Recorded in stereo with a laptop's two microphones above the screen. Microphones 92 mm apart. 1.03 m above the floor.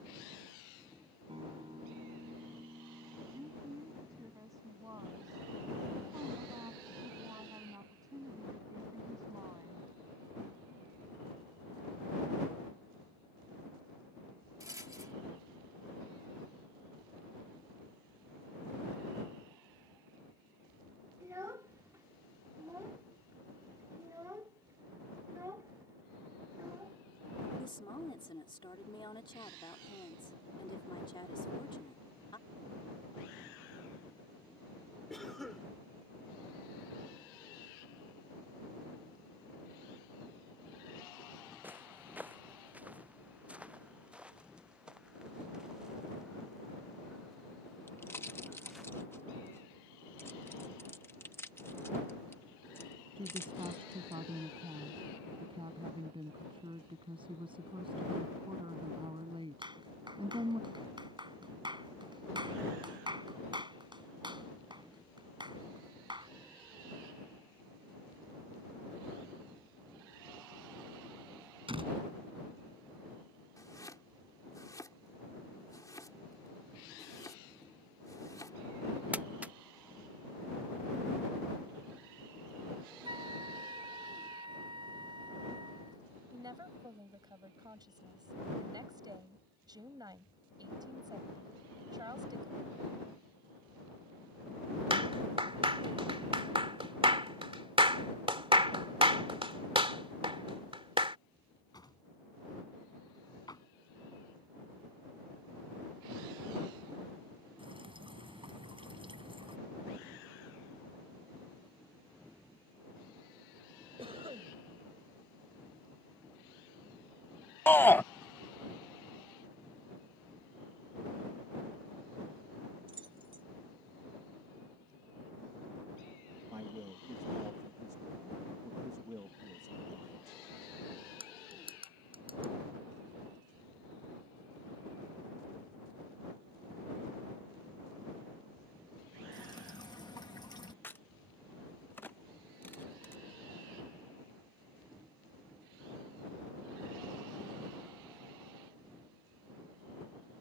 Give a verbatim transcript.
This small incident started me on a chat about pens, and if my chat is fortunate, I he dispatched his father in a cab, the cab having been procured because he was supposed to be a quarter of an hour late, and then when never fully recovered consciousness. The next day, June ninth, eighteen seventy, Charles Dickens. Oh! My will is all for his will, for his will is right.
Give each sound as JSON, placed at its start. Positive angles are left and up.
{"t": 1.3, "sound": "a guitar", "side_deg": -85}
{"t": 3.3, "sound": "a woman speaking", "side_deg": -40}
{"t": 14.6, "sound": "a rattle", "side_deg": -40}
{"t": 21.2, "sound": "a child speaking", "side_deg": -35}
{"t": 27.6, "sound": "a woman speaking", "side_deg": 60}
{"t": 35.1, "sound": "a cough", "side_deg": 5}
{"t": 41.6, "sound": "footsteps", "side_deg": -20}
{"t": 47.9, "sound": "a pop", "side_deg": 25}
{"t": 53.2, "sound": "a woman speaking", "side_deg": -70}
{"t": 59.6, "sound": "a clap", "side_deg": -55}
{"t": 71.7, "sound": "a door slam", "side_deg": -70}
{"t": 73.6, "sound": "chopping", "side_deg": 40}
{"t": 79.1, "sound": "crumpling", "side_deg": -15}
{"t": 83.0, "sound": "a flute", "side_deg": -60}
{"t": 86.3, "sound": "a woman speaking", "side_deg": -50}
{"t": 94.9, "sound": "a clap", "side_deg": -80}
{"t": 101.7, "sound": "a drawer", "side_deg": 50}
{"t": 107.6, "sound": "dripping", "side_deg": -70}
{"t": 114.0, "sound": "a cough", "side_deg": -85}
{"t": 117.7, "sound": "a shout", "side_deg": 20}
{"t": 122.9, "sound": "keys jangling", "side_deg": -70}
{"t": 126.5, "sound": "a man speaking", "side_deg": -40}
{"t": 131.2, "sound": "cutlery clinking", "side_deg": -80}
{"t": 139.3, "sound": "dripping", "side_deg": 50}
{"t": 140.8, "sound": "a crack", "side_deg": 20}